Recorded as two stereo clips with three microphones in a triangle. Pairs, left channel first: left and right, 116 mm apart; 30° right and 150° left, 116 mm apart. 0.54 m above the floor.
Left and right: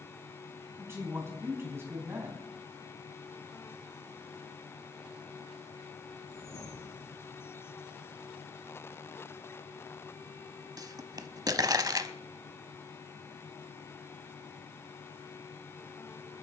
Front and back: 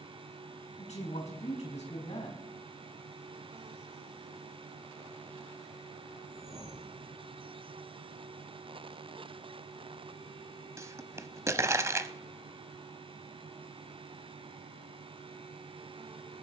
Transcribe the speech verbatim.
What do you want to do to this good man?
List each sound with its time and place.
0.8 s a man speaking: 25° right, 4.5 m
6.2 s a whoosh: 95° left, 6.5 m
10.8 s a pop: 145° right, 0.8 m